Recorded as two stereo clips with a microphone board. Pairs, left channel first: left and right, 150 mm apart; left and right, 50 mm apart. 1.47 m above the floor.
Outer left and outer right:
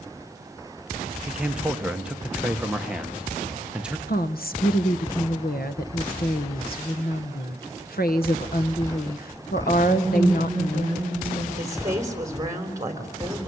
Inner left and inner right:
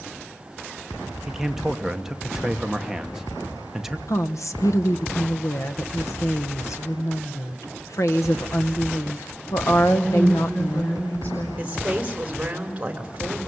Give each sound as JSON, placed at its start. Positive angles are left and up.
{"t": 1.3, "sound": "a man speaking", "side_deg": -5, "distance_m": 1.3}
{"t": 4.1, "sound": "a woman speaking", "side_deg": 80, "distance_m": 1.3}
{"t": 9.9, "sound": "a woman speaking", "side_deg": 40, "distance_m": 6.5}
{"t": 11.6, "sound": "a woman speaking", "side_deg": -20, "distance_m": 4.0}